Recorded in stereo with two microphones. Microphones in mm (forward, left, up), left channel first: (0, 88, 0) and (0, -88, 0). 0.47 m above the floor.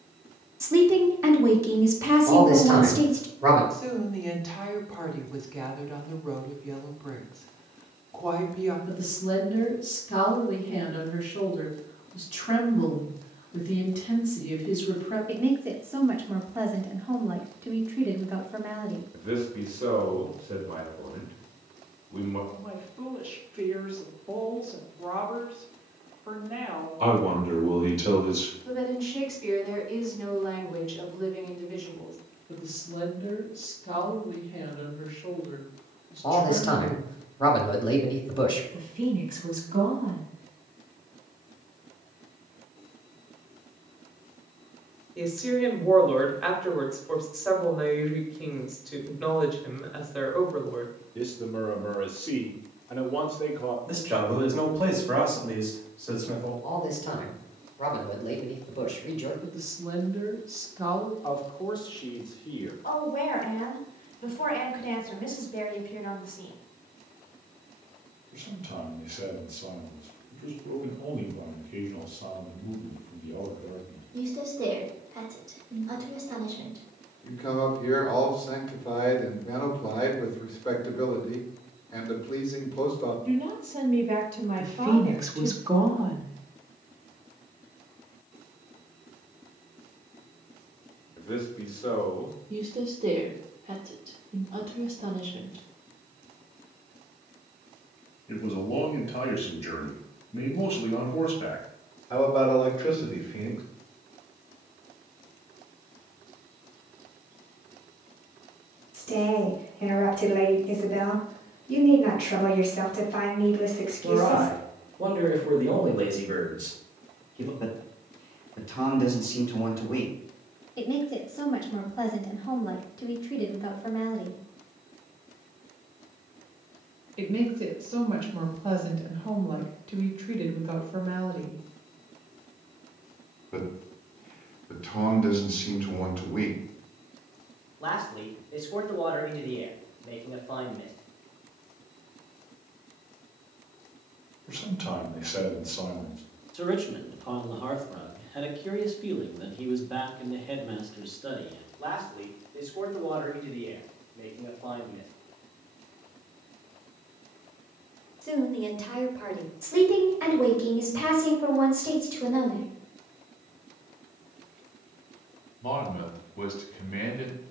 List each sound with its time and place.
0.6 s a woman speaking: 15° right (ahead or behind), 1.0 m
2.3 s a man speaking: 20° right (ahead or behind), 2.0 m
3.7 s a woman speaking: centre (ahead or behind), 1.1 m
8.9 s a woman speaking: 35° left (ahead or behind), 1.4 m
15.3 s a woman speaking: 10° right (ahead or behind), 0.7 m
19.1 s a man speaking: 25° right (ahead or behind), 1.2 m
22.5 s a woman speaking: 10° right (ahead or behind), 1.3 m
27.0 s a man speaking: 35° right (ahead or behind), 1.7 m
28.6 s a woman speaking: centre (ahead or behind), 1.4 m
32.5 s a woman speaking: 40° left (ahead or behind), 1.8 m
36.2 s a man speaking: 25° left (ahead or behind), 0.9 m
38.7 s a woman speaking: 45° right (ahead or behind), 1.5 m
45.1 s a woman speaking: centre (ahead or behind), 1.0 m
51.1 s a man speaking: 10° left (ahead or behind), 0.8 m
53.9 s a man speaking: 15° right (ahead or behind), 1.8 m
56.6 s a man speaking: 40° left (ahead or behind), 1.1 m
59.4 s a woman speaking: 20° right (ahead or behind), 0.8 m
61.2 s a man speaking: 25° left (ahead or behind), 0.8 m
62.8 s a woman speaking: 50° left (ahead or behind), 1.1 m
68.3 s a man speaking: 50° right (ahead or behind), 1.8 m
74.1 s a woman speaking: 20° right (ahead or behind), 1.5 m
77.2 s a man speaking: 25° left (ahead or behind), 1.3 m
83.2 s a woman speaking: 50° right (ahead or behind), 1.5 m
84.6 s a woman speaking: 20° right (ahead or behind), 0.8 m
91.2 s a man speaking: 25° left (ahead or behind), 1.2 m
92.5 s a woman speaking: 35° right (ahead or behind), 0.9 m
98.3 s a man speaking: 35° left (ahead or behind), 2.5 m
102.1 s a man speaking: 25° left (ahead or behind), 1.6 m
108.9 s a woman speaking: 45° left (ahead or behind), 2 m
114.0 s a man speaking: 25° right (ahead or behind), 1.5 m
117.6 s a man speaking: 20° left (ahead or behind), 1.5 m
120.8 s a woman speaking: 20° left (ahead or behind), 1.0 m
127.2 s a woman speaking: 30° right (ahead or behind), 1.0 m
133.5 s a man speaking: 5° left (ahead or behind), 1.6 m
137.8 s a man speaking: 20° left (ahead or behind), 1.2 m
144.5 s a man speaking: 5° right (ahead or behind), 1.5 m
146.5 s a man speaking: centre (ahead or behind), 1.1 m
151.8 s a man speaking: 25° right (ahead or behind), 1.4 m
158.2 s a woman speaking: centre (ahead or behind), 1.0 m
159.6 s a woman speaking: 15° right (ahead or behind), 2 m
165.6 s a man speaking: 50° left (ahead or behind), 1.2 m